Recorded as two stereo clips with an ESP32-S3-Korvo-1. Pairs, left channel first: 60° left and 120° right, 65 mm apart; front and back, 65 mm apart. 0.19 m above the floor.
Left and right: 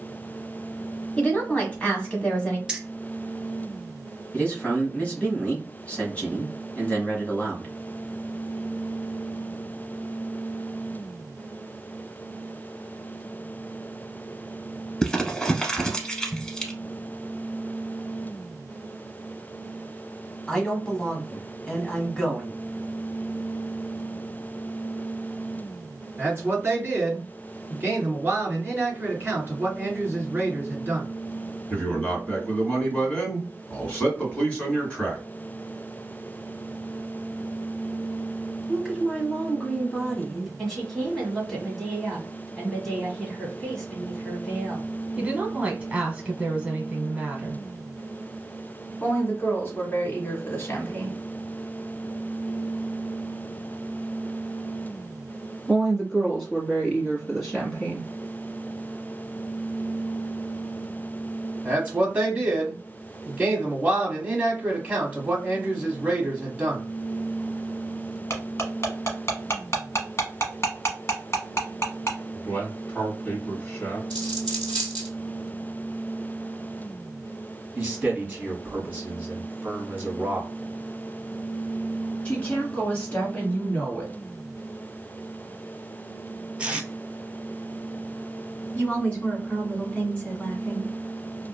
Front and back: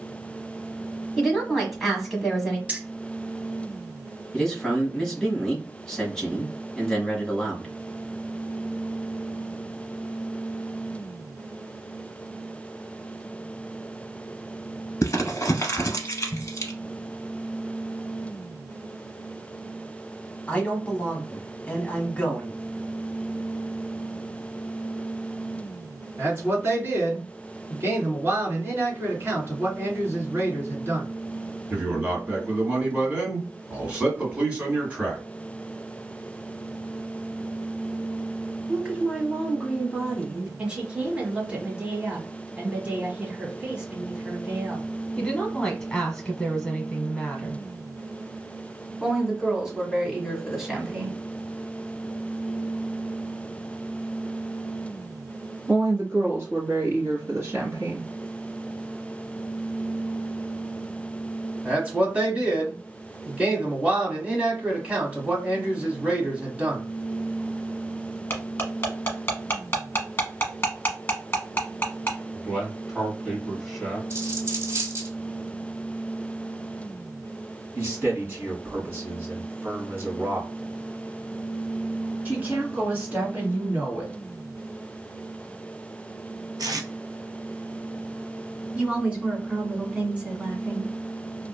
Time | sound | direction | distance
1.2 | a woman speaking | 95° left | 1.1 m
2.7 | keys jangling | 175° right | 0.7 m
4.3 | a man speaking | 65° left | 1.4 m
15.0 | crumpling | 15° right | 0.7 m
20.5 | a man speaking | 5° left | 1.0 m
26.2 | a man speaking | 155° right | 2 m
31.7 | a man speaking | 120° left | 1.9 m
38.7 | a woman speaking | 155° left | 1.0 m
40.6 | a woman speaking | 140° left | 1.2 m
45.2 | a woman speaking | 70° right | 1.2 m
49.0 | a woman speaking | 100° left | 1.6 m
55.7 | a woman speaking | 145° left | 1.4 m
61.6 | a man speaking | 150° right | 1.1 m
68.3 | cutlery clinking | 45° left | 1.1 m
72.3 | a man speaking | 100° left | 1.3 m
74.1 | a dropped coin | 140° left | 1.7 m
77.8 | a man speaking | 165° right | 1.7 m
82.2 | a woman speaking | 125° left | 1.9 m
86.6 | tape being pulled | 170° left | 0.7 m
88.8 | a woman speaking | 120° left | 1.8 m